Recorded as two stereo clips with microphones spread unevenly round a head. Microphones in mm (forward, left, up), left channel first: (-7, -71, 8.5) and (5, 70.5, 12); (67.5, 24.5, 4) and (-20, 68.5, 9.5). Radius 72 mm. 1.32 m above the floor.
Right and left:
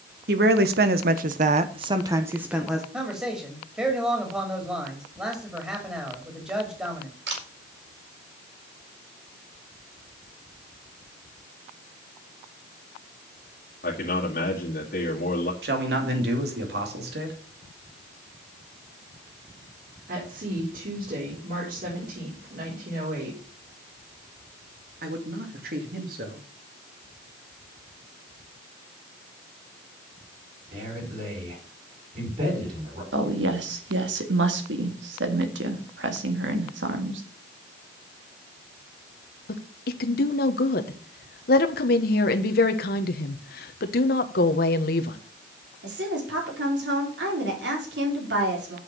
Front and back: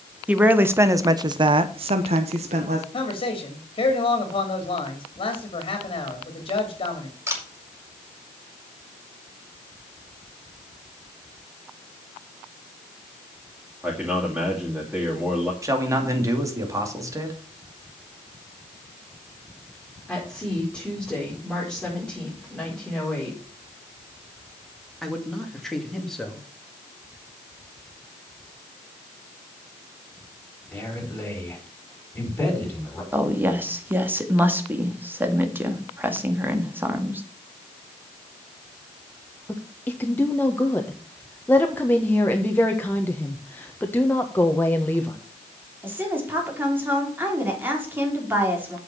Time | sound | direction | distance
0.3 | a woman speaking | 75° left | 1.4 m
2.9 | a man speaking | 5° left | 2.5 m
7.3 | a camera shutter | 90° left | 6.5 m
13.8 | a man speaking | 125° right | 1.9 m
15.6 | a man speaking | 95° left | 2.5 m
20.1 | a woman speaking | 55° left | 4.5 m
25.0 | a man speaking | 60° left | 2.5 m
30.7 | a man speaking | 50° left | 5.5 m
33.1 | a woman speaking | 85° left | 1.9 m
39.5 | a woman speaking | 100° right | 1.2 m
45.8 | a woman speaking | 85° left | 4 m